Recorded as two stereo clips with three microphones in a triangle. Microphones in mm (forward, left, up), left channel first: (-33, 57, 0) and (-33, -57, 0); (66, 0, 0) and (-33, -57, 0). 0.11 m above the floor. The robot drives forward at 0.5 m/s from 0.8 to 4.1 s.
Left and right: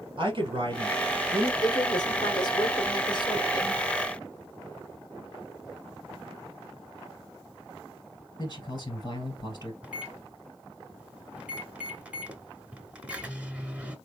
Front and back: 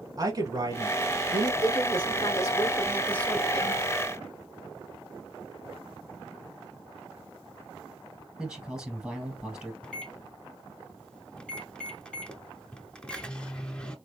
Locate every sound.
0.2 s a man speaking: 105° right, 3 m; by 1.5 s 115° right, 3 m
1.6 s a woman speaking: 60° left, 1.7 m; by 3.8 s 110° left, 1.6 m
8.4 s a man speaking: 130° left, 2 m
9.8 s a microwave: 35° right, 0.9 m